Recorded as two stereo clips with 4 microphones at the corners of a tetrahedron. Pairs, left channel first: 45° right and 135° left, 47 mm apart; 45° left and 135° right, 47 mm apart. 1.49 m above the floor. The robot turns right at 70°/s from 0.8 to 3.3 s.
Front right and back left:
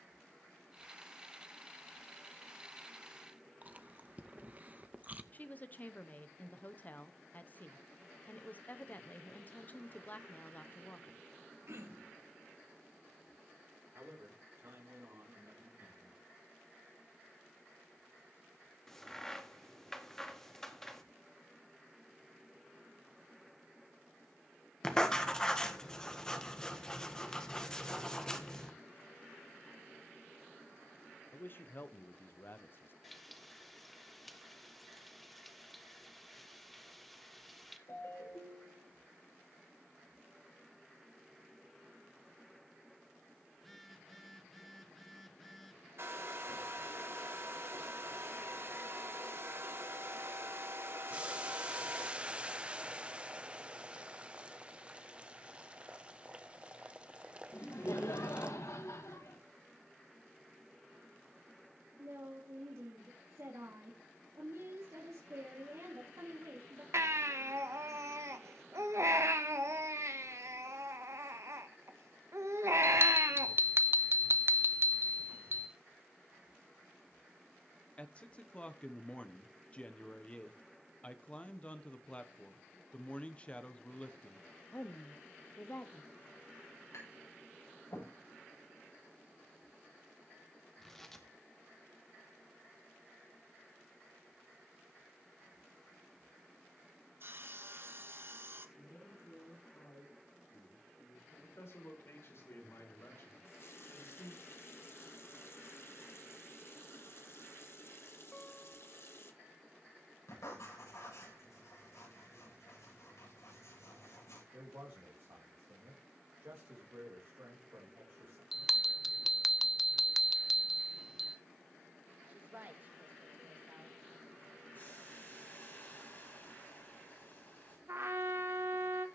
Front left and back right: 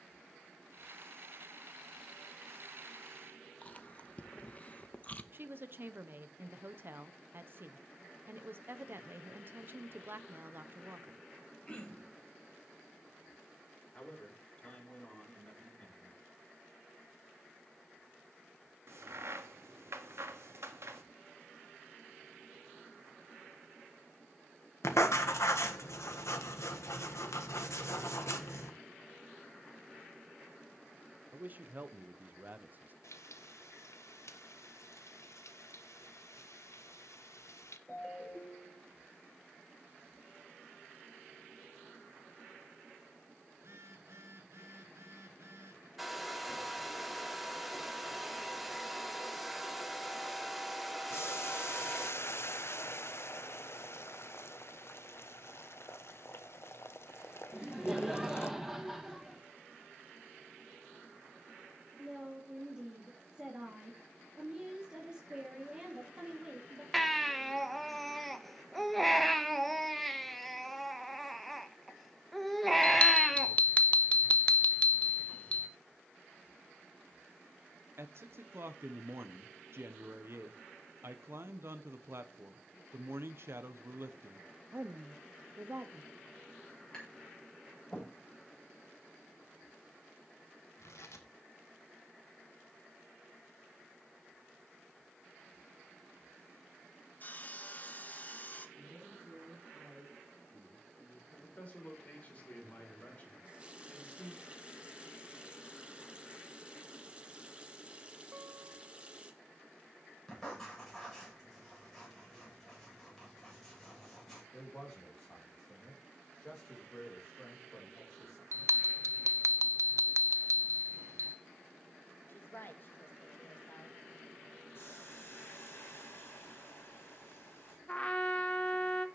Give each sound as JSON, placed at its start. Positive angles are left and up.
{"t": 3.6, "sound": "chewing", "azimuth_deg": 90, "distance_m": 0.8}
{"t": 5.3, "sound": "a woman speaking", "azimuth_deg": -95, "distance_m": 0.8}
{"t": 11.7, "sound": "throat clearing", "azimuth_deg": 110, "distance_m": 5.5}
{"t": 13.9, "sound": "a man speaking", "azimuth_deg": 110, "distance_m": 4.5}
{"t": 18.9, "sound": "a crack", "azimuth_deg": -120, "distance_m": 1.6}
{"t": 24.8, "sound": "writing", "azimuth_deg": 35, "distance_m": 1.5}
{"t": 31.3, "sound": "a man speaking", "azimuth_deg": -85, "distance_m": 0.6}
{"t": 33.0, "sound": "frying", "azimuth_deg": 45, "distance_m": 1.2}
{"t": 37.9, "sound": "a ringtone", "azimuth_deg": -35, "distance_m": 9.0}
{"t": 43.5, "sound": "a phone buzzing", "azimuth_deg": -130, "distance_m": 2.0}
{"t": 46.0, "sound": "a hair dryer", "azimuth_deg": 140, "distance_m": 1.5}
{"t": 51.1, "sound": "boiling", "azimuth_deg": 70, "distance_m": 0.8}
{"t": 57.5, "sound": "laughter", "azimuth_deg": -50, "distance_m": 1.9}
{"t": 62.0, "sound": "a woman speaking", "azimuth_deg": 150, "distance_m": 2.5}
{"t": 66.9, "sound": "a baby crying", "azimuth_deg": 130, "distance_m": 1.2}
{"t": 72.8, "sound": "a bell", "azimuth_deg": 105, "distance_m": 1.0}
{"t": 78.0, "sound": "a man speaking", "azimuth_deg": -105, "distance_m": 0.9}
{"t": 84.7, "sound": "a woman speaking", "azimuth_deg": -90, "distance_m": 0.6}
{"t": 86.9, "sound": "tapping", "azimuth_deg": -30, "distance_m": 8.0}
{"t": 90.8, "sound": "tearing paper", "azimuth_deg": 40, "distance_m": 2.0}
{"t": 97.2, "sound": "sawing", "azimuth_deg": 100, "distance_m": 0.9}
{"t": 98.8, "sound": "a man speaking", "azimuth_deg": -40, "distance_m": 8.0}
{"t": 101.3, "sound": "a man speaking", "azimuth_deg": -15, "distance_m": 5.5}
{"t": 103.5, "sound": "a running tap", "azimuth_deg": -70, "distance_m": 1.3}
{"t": 108.3, "sound": "a guitar", "azimuth_deg": -105, "distance_m": 1.5}
{"t": 110.3, "sound": "writing", "azimuth_deg": -35, "distance_m": 8.0}
{"t": 114.5, "sound": "a man speaking", "azimuth_deg": 120, "distance_m": 2.5}
{"t": 118.5, "sound": "a bell", "azimuth_deg": -140, "distance_m": 0.7}
{"t": 122.3, "sound": "a woman speaking", "azimuth_deg": 85, "distance_m": 1.7}
{"t": 124.7, "sound": "boiling", "azimuth_deg": 5, "distance_m": 4.5}
{"t": 127.9, "sound": "a trumpet", "azimuth_deg": 110, "distance_m": 1.1}